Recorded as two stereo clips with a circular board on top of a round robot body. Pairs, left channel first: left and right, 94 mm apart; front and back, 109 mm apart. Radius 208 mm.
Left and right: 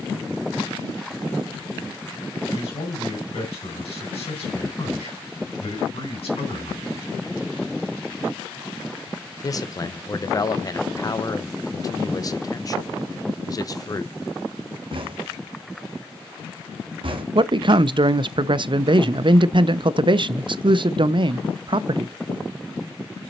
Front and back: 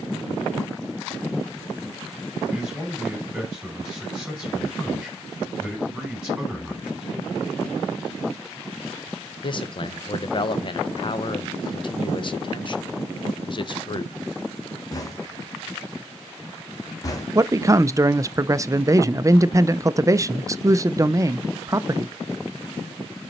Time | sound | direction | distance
2.5 | a man speaking | 95° left | 5.5 m
9.4 | a man speaking | 40° left | 1.1 m
14.9 | knocking | 60° right | 1.4 m
17.4 | a man speaking | 120° right | 0.5 m